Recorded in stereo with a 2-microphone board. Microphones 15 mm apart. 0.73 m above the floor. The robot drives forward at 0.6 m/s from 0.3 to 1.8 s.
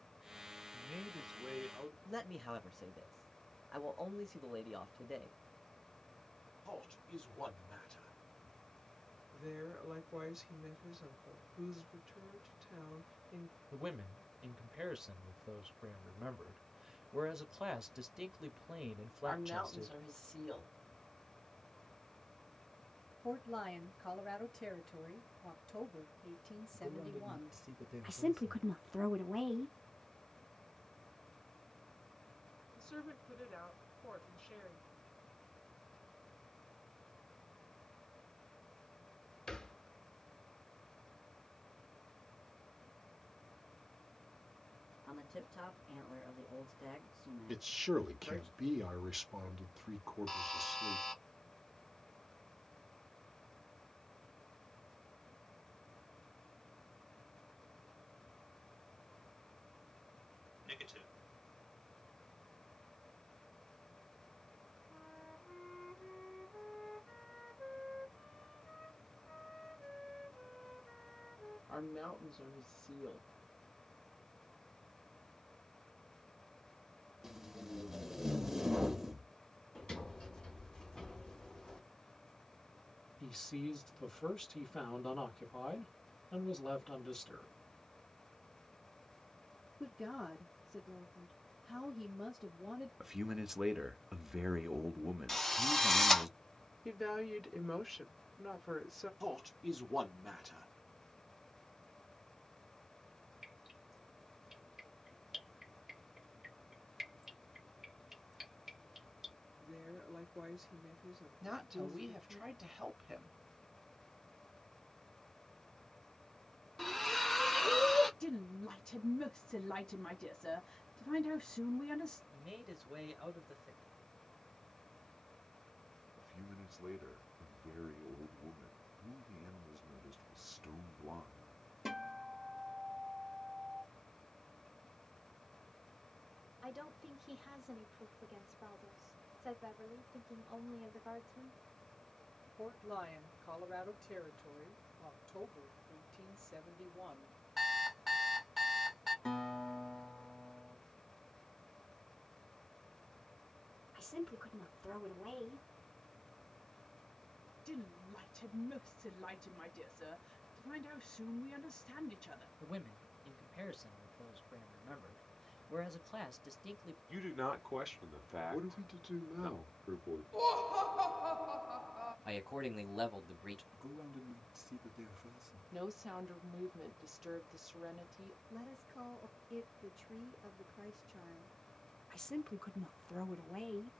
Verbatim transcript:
made his way out. Let me, however, say this. I will only see the lady off today. Halt is one matter. There, likewise, he met his uncle, whose return to town in... The women, in comparison with those Graham remembered, were as a class distinctly plain and flat-chested. Our mountains are his seal. Port Lyon, Colorado Territory, October eighteen seventy-one. I simply could not throw it away. The servant put it out, port and sherry. On the tip-top antler of the old stag, sumac. It surely can't be, I responded, three-quarters asleep. Negative. Our mountains are his seal. He seized the first he found unoccupied and was left undisturbed. Good God, said Lawford, how he must have wanted... A few minutes later, a very old woman. He valued emotion, not for itself. Thought is one matter. There, likewise, he met his uncle. Not till we have tried to help him. Delighted, most delighted, my dear sir, to find how soon we understand. He made his way out of the thicket. A few minutes later, a very old woman, who the animals noticed was stone blind. I don't think he has any proof against Baldos, said Beverly, thinking only of the guardsman. Port Lyon, Colorado Territory, October eighteen seventy-one. I simply could not throw it away. Delighted, most delighted, my dear sir, to find how soon we understand each other. The women, in comparison with those Graham remembered, were as a class distinctly... You do not question the fact. What are we to do now, no. Herboy? I accordingly leveled the breech. Go round and see that they are fastened. No sound or movement disturbed the serenity. Let us call it the tree of the Christ child. I simply could not throw it away.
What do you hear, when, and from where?
0.7 s a man speaking: 10° right (ahead or behind), 0.6 m; by 1.9 s 5° right (ahead or behind), 1.0 m
2.0 s a man speaking: 20° left (ahead or behind), 0.6 m
6.7 s a man speaking: 65° left (ahead or behind), 2.0 m
9.3 s a woman speaking: 25° right (ahead or behind), 1.0 m
13.7 s a man speaking: 30° right (ahead or behind), 0.7 m
19.2 s a woman speaking: 35° left (ahead or behind), 2.5 m
23.2 s a woman speaking: 35° left (ahead or behind), 1.1 m
26.7 s a man speaking: 25° right (ahead or behind), 0.6 m
28.0 s a woman speaking: 5° right (ahead or behind), 0.5 m
32.8 s a woman speaking: 65° left (ahead or behind), 1.4 m
39.5 s a thud: 60° left (ahead or behind), 0.8 m
45.1 s a man speaking: 30° left (ahead or behind), 0.9 m
47.5 s a man speaking: 15° right (ahead or behind), 0.9 m
50.3 s a buzzer: 30° left (ahead or behind), 1.1 m
60.6 s a man speaking: 10° right (ahead or behind), 1.1 m
64.9 s a flute: 30° left (ahead or behind), 1.6 m
71.7 s a woman speaking: 45° left (ahead or behind), 0.8 m
77.2 s tape being pulled: 30° right (ahead or behind), 0.8 m
79.8 s a sliding door: 75° left (ahead or behind), 1.9 m
83.2 s a man speaking: 50° left (ahead or behind), 1.8 m
89.8 s a woman speaking: centre (ahead or behind), 1.2 m
93.0 s a man speaking: 30° right (ahead or behind), 0.7 m
95.3 s a drill: 20° left (ahead or behind), 0.9 m
96.8 s a woman speaking: 10° left (ahead or behind), 1.0 m
99.2 s a man speaking: 5° left (ahead or behind), 1.1 m
103.4 s dripping: 30° right (ahead or behind), 1.7 m
109.6 s a woman speaking: 5° right (ahead or behind), 0.9 m
111.4 s a woman speaking: 20° right (ahead or behind), 0.9 m
116.8 s a splash: 15° left (ahead or behind), 1.1 m
118.2 s a woman speaking: 60° left (ahead or behind), 0.9 m
122.3 s a man speaking: 20° right (ahead or behind), 1.0 m
126.2 s a man speaking: 10° right (ahead or behind), 0.7 m
131.8 s a guitar: 25° right (ahead or behind), 0.9 m
136.6 s a woman speaking: 15° right (ahead or behind), 0.8 m
142.6 s a woman speaking: 40° left (ahead or behind), 1.5 m
147.6 s an alarm clock: 15° right (ahead or behind), 0.7 m
149.2 s a guitar: 50° left (ahead or behind), 1.2 m
153.9 s a woman speaking: 30° left (ahead or behind), 2.5 m
157.7 s a woman speaking: 65° left (ahead or behind), 1.0 m
162.6 s a man speaking: 20° left (ahead or behind), 0.5 m
167.1 s a man speaking: 10° right (ahead or behind), 1.0 m
168.5 s a man speaking: 5° right (ahead or behind), 1.4 m
170.3 s laughter: 10° left (ahead or behind), 0.6 m
172.2 s a man speaking: centre (ahead or behind), 0.7 m
173.7 s a man speaking: 25° right (ahead or behind), 1.2 m
175.7 s a woman speaking: 20° right (ahead or behind), 0.7 m
178.5 s a woman speaking: 10° left (ahead or behind), 0.7 m
182.1 s a woman speaking: 40° left (ahead or behind), 0.6 m